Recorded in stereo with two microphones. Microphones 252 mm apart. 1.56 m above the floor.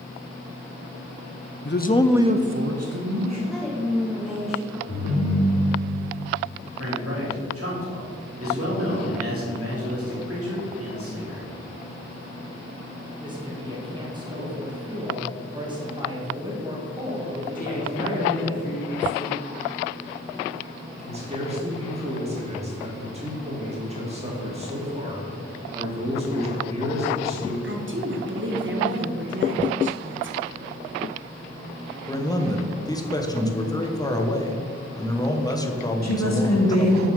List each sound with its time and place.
1.6 s a man speaking: 45° left (ahead or behind), 0.8 m; by 3.4 s 80° right, 1.6 m
3.5 s a woman speaking: centre (ahead or behind), 1.6 m
4.9 s a ringtone: 65° left (ahead or behind), 2 m
6.8 s a man speaking: 55° right (ahead or behind), 3.5 m
13.2 s a woman speaking: 15° right (ahead or behind), 2 m
17.6 s a woman speaking: 30° left (ahead or behind), 3 m
21.0 s a man speaking: 25° right (ahead or behind), 3.5 m
27.6 s a woman speaking: 45° right (ahead or behind), 1.5 m
32.1 s a man speaking: 15° left (ahead or behind), 1.1 m
36.0 s a woman speaking: 75° left (ahead or behind), 2 m